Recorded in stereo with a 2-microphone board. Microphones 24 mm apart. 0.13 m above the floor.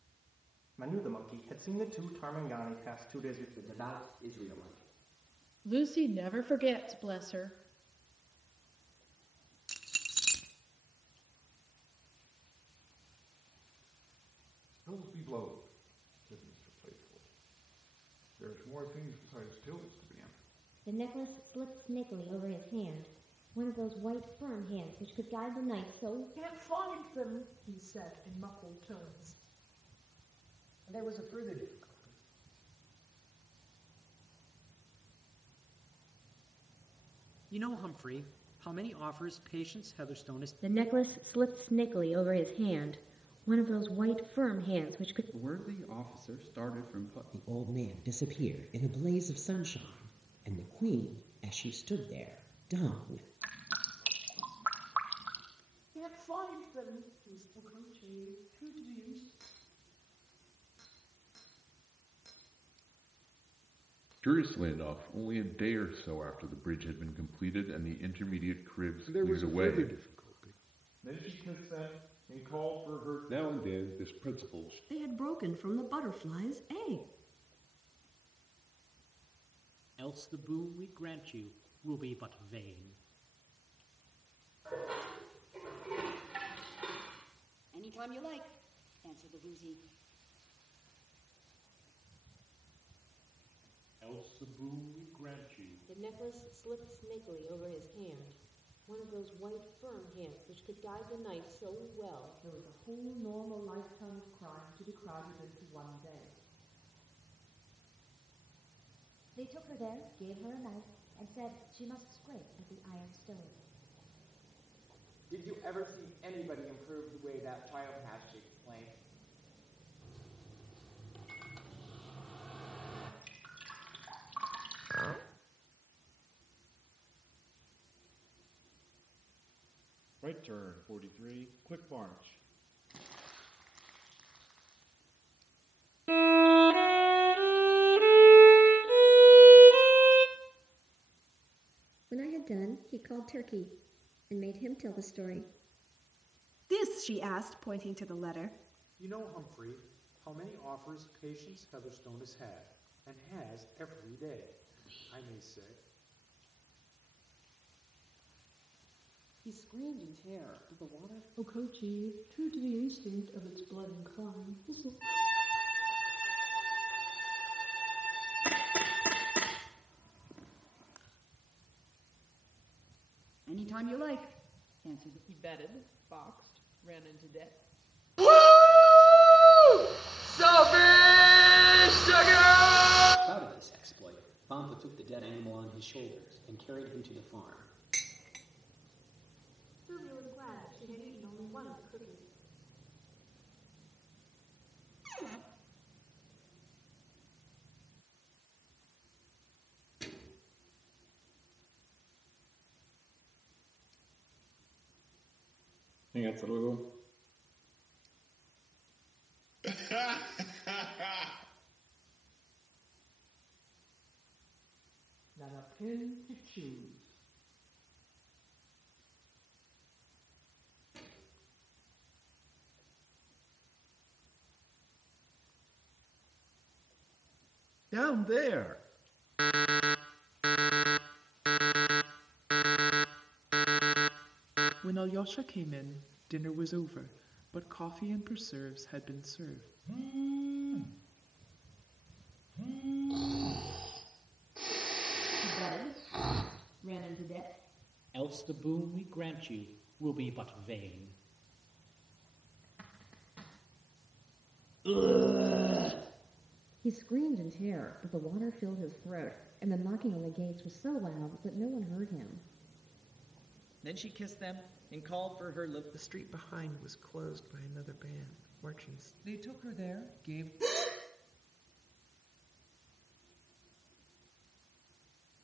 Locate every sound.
0.8 s a man speaking: 35° right (ahead or behind), 6.5 m
3.6 s a man speaking: 70° right (ahead or behind), 7 m
5.7 s a woman speaking: 5° right (ahead or behind), 2.5 m
9.7 s keys jangling: 20° right (ahead or behind), 0.8 m
14.9 s a man speaking: 50° right (ahead or behind), 6.5 m
20.9 s a woman speaking: 50° right (ahead or behind), 3 m
26.4 s a woman speaking: 25° right (ahead or behind), 7.5 m
30.9 s a man speaking: 25° left (ahead or behind), 7.5 m
37.5 s a man speaking: 20° right (ahead or behind), 1.1 m
40.6 s a woman speaking: 45° right (ahead or behind), 1.7 m
45.3 s a man speaking: 20° right (ahead or behind), 2.5 m
47.3 s a woman speaking: 25° right (ahead or behind), 4 m
53.4 s dripping: 70° right (ahead or behind), 2.5 m
56.0 s a woman speaking: 5° left (ahead or behind), 7 m
57.5 s a woman speaking: 20° left (ahead or behind), 8.5 m
59.4 s a clink: 25° right (ahead or behind), 6 m
64.2 s a man speaking: 50° right (ahead or behind), 2 m
69.1 s a man speaking: 35° right (ahead or behind), 1.4 m
71.0 s a man speaking: 75° right (ahead or behind), 6 m
73.3 s a man speaking: 60° right (ahead or behind), 3 m
74.9 s a woman speaking: 5° right (ahead or behind), 1.6 m
80.0 s a man speaking: 30° right (ahead or behind), 1.4 m
84.7 s dishes clattering: 60° right (ahead or behind), 8.5 m
87.7 s a woman speaking: 10° left (ahead or behind), 3 m
94.0 s a man speaking: 70° right (ahead or behind), 8.5 m
95.9 s a woman speaking: 15° left (ahead or behind), 4 m
102.4 s a woman speaking: 60° right (ahead or behind), 5.5 m
109.4 s a woman speaking: 35° right (ahead or behind), 5 m
115.3 s a woman speaking: 65° right (ahead or behind), 6.5 m
120.0 s a microwave: 10° left (ahead or behind), 4 m
123.2 s dripping: 55° right (ahead or behind), 4.5 m
124.9 s a clink: 20° left (ahead or behind), 0.9 m
130.2 s a man speaking: 60° right (ahead or behind), 2.5 m
132.9 s crumpling: 40° right (ahead or behind), 8 m
136.1 s a violin: 75° right (ahead or behind), 1.1 m
142.1 s a woman speaking: 15° right (ahead or behind), 2.5 m
146.7 s a woman speaking: 5° right (ahead or behind), 1.3 m
149.0 s a man speaking: 5° left (ahead or behind), 5 m
154.7 s whispering: 35° left (ahead or behind), 5.5 m
159.4 s a woman speaking: 5° left (ahead or behind), 3 m
161.4 s a woman speaking: 70° right (ahead or behind), 5.5 m
165.0 s a violin: 35° left (ahead or behind), 5 m
168.4 s a gunshot: 65° right (ahead or behind), 4 m
173.5 s a woman speaking: 35° right (ahead or behind), 1.7 m
175.3 s a woman speaking: 60° right (ahead or behind), 2.5 m
178.2 s a shout: 15° left (ahead or behind), 1.1 m
183.3 s a man speaking: 70° right (ahead or behind), 5 m
187.9 s dishes clattering: 5° right (ahead or behind), 1.2 m
189.8 s a woman speaking: 30° left (ahead or behind), 8.5 m
195.1 s a cupboard door: 20° left (ahead or behind), 1.8 m
200.0 s a microwave: 5° left (ahead or behind), 2.0 m
206.1 s a man speaking: 15° right (ahead or behind), 3 m
209.6 s laughter: 30° right (ahead or behind), 2.5 m
215.4 s a woman speaking: 45° right (ahead or behind), 5.5 m
220.9 s a microwave: 5° right (ahead or behind), 6.5 m
227.9 s a man speaking: 25° right (ahead or behind), 1.3 m
229.4 s an alarm clock: 50° right (ahead or behind), 0.7 m
234.8 s a woman speaking: 10° right (ahead or behind), 1.5 m
239.8 s a phone buzzing: 50° right (ahead or behind), 6 m
243.1 s snoring: 55° right (ahead or behind), 3 m
245.4 s a woman speaking: 35° left (ahead or behind), 3.5 m
248.1 s a man speaking: 20° right (ahead or behind), 3.5 m
252.6 s a zipper: 70° right (ahead or behind), 6.5 m
254.8 s a scream: 45° right (ahead or behind), 3.5 m
256.8 s a woman speaking: 35° right (ahead or behind), 1.6 m
263.8 s a man speaking: 25° right (ahead or behind), 2 m
265.9 s a woman speaking: 20° left (ahead or behind), 1.6 m
269.2 s a woman speaking: 20° right (ahead or behind), 2 m
270.6 s a gasp: 30° right (ahead or behind), 3.5 m